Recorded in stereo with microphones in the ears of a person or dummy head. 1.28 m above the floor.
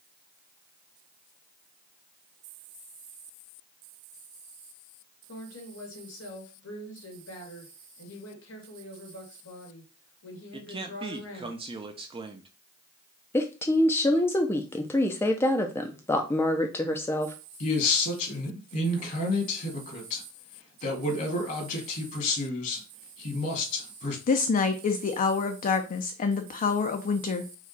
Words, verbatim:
Thornton was himself bruised and battered, and he went carefully over Buck's body. When he had it been can't be, around, Conseil exclaimed. Fifteen shillings a week and three saved out of them, thought Margaret to herself. He is such an incarnate hypocrite that whatever object he pursues, he must pursue. This night is the hour of darkness and the power of winter.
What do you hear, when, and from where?
5.3 s a woman speaking: 85° left, 2.5 m
10.5 s a man speaking: 25° right (ahead or behind), 0.6 m
13.3 s a woman speaking: 15° left (ahead or behind), 0.6 m
17.6 s a man speaking: 45° left (ahead or behind), 1.9 m
24.3 s a woman speaking: 45° left (ahead or behind), 0.6 m